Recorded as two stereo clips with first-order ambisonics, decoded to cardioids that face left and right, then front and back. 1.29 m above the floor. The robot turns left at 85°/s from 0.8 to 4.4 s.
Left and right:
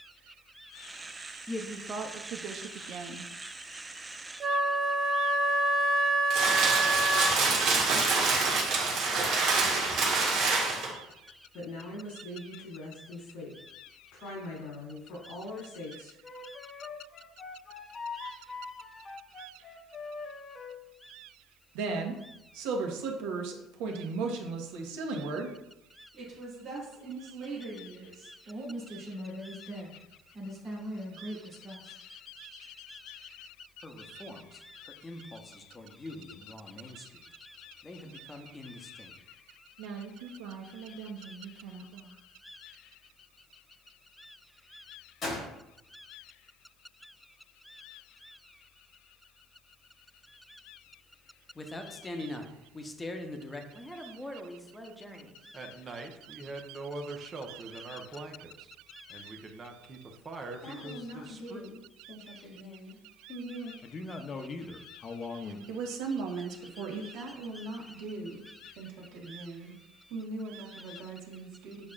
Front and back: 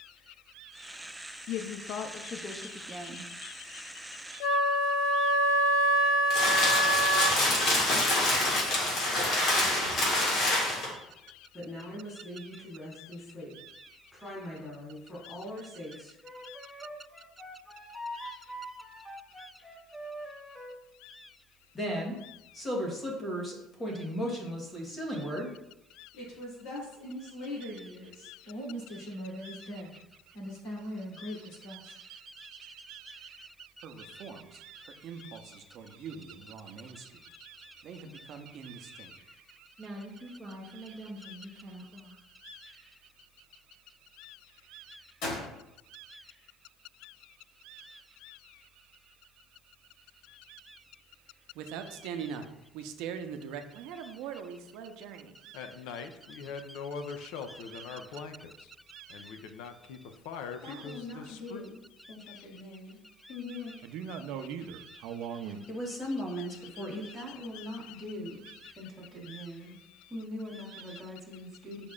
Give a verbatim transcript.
Here we go to do it again. But now I must leave you to rest and sleep. Try, my darling, for all our sakes. Then, Silver Slippers pointing motionlessly ceilingward. It was thus in his later years. Old Mister Shinoda is dead, and his family are in great distress. Her reforms, her impulses toward beauty in raw Main Street, they have become indistinct. Now you can fly from a dungeon you cannot walk. Without standing up, we stared in the direction. We had a mortally slow journey. At night, we had no other shelter than our blankets, and we could not keep a fire that because the spring. I do not know either how long we. It was some moments before you. That will not do, interrupted Mary, who knew enough of a guardsman's duty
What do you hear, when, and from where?
1.5 s a woman speaking: 10° left, 0.6 m; by 3.3 s 150° right, 0.6 m
4.4 s a flute: 25° right, 0.7 m
6.3 s crumpling: 45° right, 1.9 m
11.5 s a woman speaking: 75° left, 3 m
16.2 s a flute: 85° left, 0.6 m
21.8 s a woman speaking: 75° right, 1.2 m
26.1 s a woman speaking: 20° right, 1.9 m
28.4 s a woman speaking: 15° right, 3 m
33.8 s a man speaking: 165° left, 0.6 m
39.8 s a woman speaking: 95° right, 0.8 m
45.2 s a gunshot: 25° left, 3 m
51.5 s a man speaking: 170° left, 0.7 m
53.7 s a woman speaking: straight behind, 0.7 m
55.5 s a man speaking: 20° right, 0.6 m
60.6 s a woman speaking: 35° left, 1.8 m
63.8 s a man speaking: 155° left, 0.5 m
65.7 s a woman speaking: 75° right, 1.2 m
67.1 s a woman speaking: 95° right, 1.7 m